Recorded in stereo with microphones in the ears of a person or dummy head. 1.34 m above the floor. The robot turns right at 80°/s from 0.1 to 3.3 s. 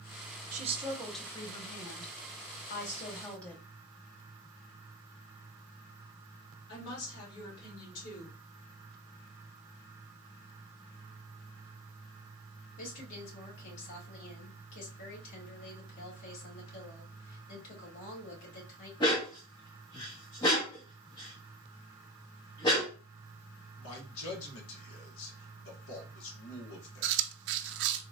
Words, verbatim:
She struggled to free her hand. I still held it. I must have your opinion, too. Mister Dinsmore came softly in, kissed very tenderly the pale face on the pillow, then took a long look at the tight... My judgment is the faultless rule of things.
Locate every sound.
0.5 s a woman speaking: 50° right, 1.1 m; by 3.6 s 175° left, 1.1 m
6.7 s a woman speaking: 75° left (ahead or behind), 2.5 m
12.8 s a woman speaking: 70° left (ahead or behind), 2 m
19.0 s a dog barking: 20° left (ahead or behind), 0.8 m
23.8 s a man speaking: 75° left (ahead or behind), 1.6 m
27.0 s chewing: 60° right (ahead or behind), 0.6 m